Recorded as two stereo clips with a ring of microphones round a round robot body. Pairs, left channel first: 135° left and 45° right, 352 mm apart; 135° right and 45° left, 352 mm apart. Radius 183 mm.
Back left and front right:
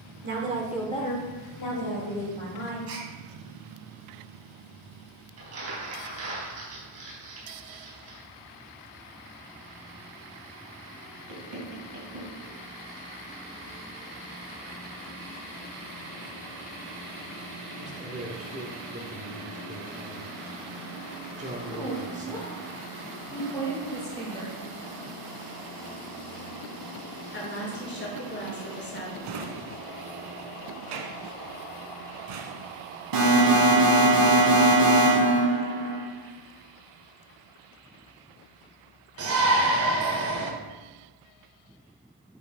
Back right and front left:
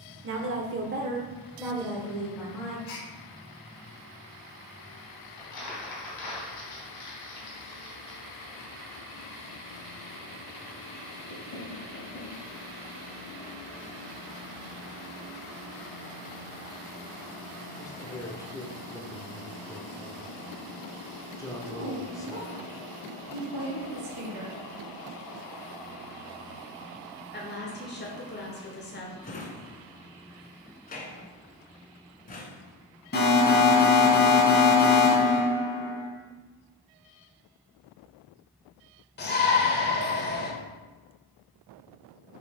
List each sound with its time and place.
0.2 s a woman speaking: 5° left, 1.2 m; by 2.8 s 140° left, 2.5 m
2.9 s a gasp: 100° right, 1.3 m
5.4 s crumpling: 95° right, 3 m
11.3 s knocking: 80° right, 2.5 m
17.7 s a man speaking: 70° right, 1.0 m
21.6 s a woman speaking: 55° left, 3 m
27.3 s a woman speaking: straight behind, 1.3 m
29.2 s a drawer: 65° right, 1.1 m
33.1 s an alarm: 70° right, 2.5 m
39.2 s a shout: 80° right, 1.8 m